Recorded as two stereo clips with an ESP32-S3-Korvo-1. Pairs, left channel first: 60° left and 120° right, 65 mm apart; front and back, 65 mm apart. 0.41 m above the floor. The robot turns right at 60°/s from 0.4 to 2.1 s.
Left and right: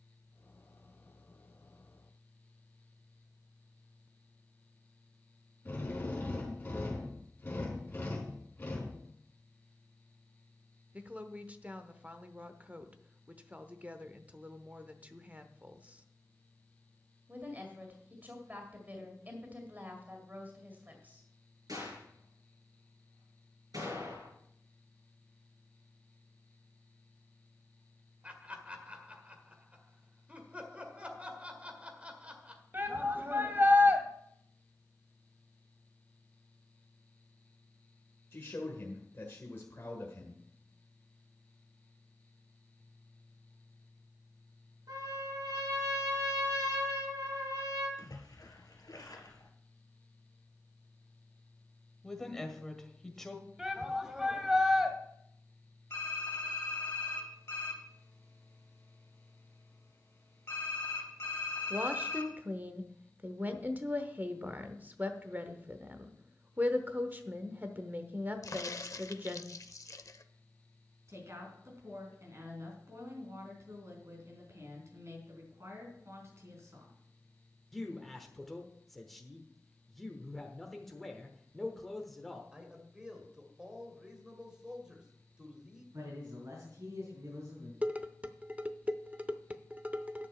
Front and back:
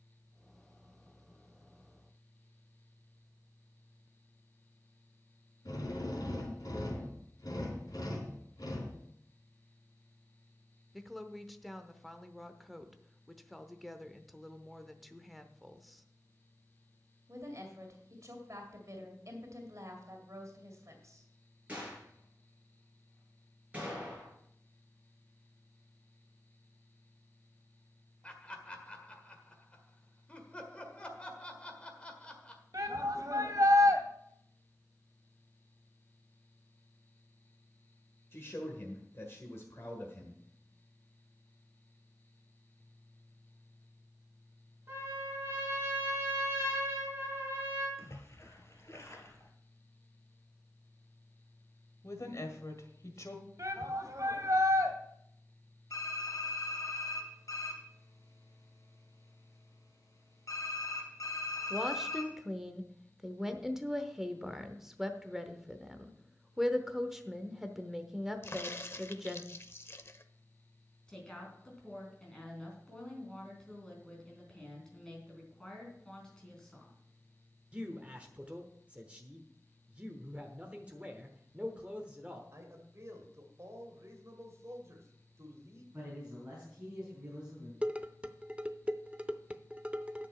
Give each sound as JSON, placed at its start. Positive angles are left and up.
{"t": 5.7, "sound": "a drill", "azimuth_deg": 0, "distance_m": 4.0}
{"t": 10.9, "sound": "a woman speaking", "azimuth_deg": -90, "distance_m": 0.8}
{"t": 17.3, "sound": "a woman speaking", "azimuth_deg": -175, "distance_m": 2.0}
{"t": 21.7, "sound": "a gunshot", "azimuth_deg": -110, "distance_m": 6.5}
{"t": 28.2, "sound": "laughter", "azimuth_deg": -60, "distance_m": 1.8}
{"t": 32.7, "sound": "a shout", "azimuth_deg": -175, "distance_m": 1.8}
{"t": 38.3, "sound": "a man speaking", "azimuth_deg": 25, "distance_m": 1.7}
{"t": 44.9, "sound": "a trumpet", "azimuth_deg": -120, "distance_m": 4.0}
{"t": 48.0, "sound": "a splash", "azimuth_deg": 40, "distance_m": 1.8}
{"t": 52.0, "sound": "a woman speaking", "azimuth_deg": -20, "distance_m": 1.7}
{"t": 53.6, "sound": "a shout", "azimuth_deg": 160, "distance_m": 1.8}
{"t": 55.9, "sound": "typing on a keyboard", "azimuth_deg": 20, "distance_m": 2.5}
{"t": 61.7, "sound": "a woman speaking", "azimuth_deg": -100, "distance_m": 0.8}
{"t": 68.4, "sound": "a crack", "azimuth_deg": 45, "distance_m": 0.6}
{"t": 71.1, "sound": "a woman speaking", "azimuth_deg": -80, "distance_m": 4.0}
{"t": 77.7, "sound": "a man speaking", "azimuth_deg": 145, "distance_m": 1.0}
{"t": 82.5, "sound": "a man speaking", "azimuth_deg": 165, "distance_m": 2.0}
{"t": 85.9, "sound": "a man speaking", "azimuth_deg": -105, "distance_m": 4.0}
{"t": 87.8, "sound": "dishes clattering", "azimuth_deg": -140, "distance_m": 0.5}